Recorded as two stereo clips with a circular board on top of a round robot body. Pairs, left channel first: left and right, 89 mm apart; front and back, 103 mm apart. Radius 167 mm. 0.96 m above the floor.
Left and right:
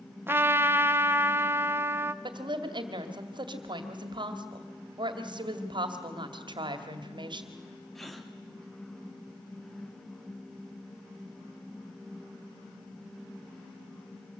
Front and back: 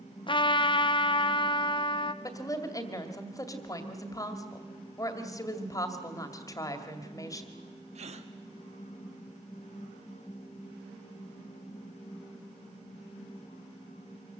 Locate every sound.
0.3 s a trumpet: 30° right, 1.2 m
2.2 s a woman speaking: 55° right, 2 m
8.0 s a gasp: straight behind, 1.6 m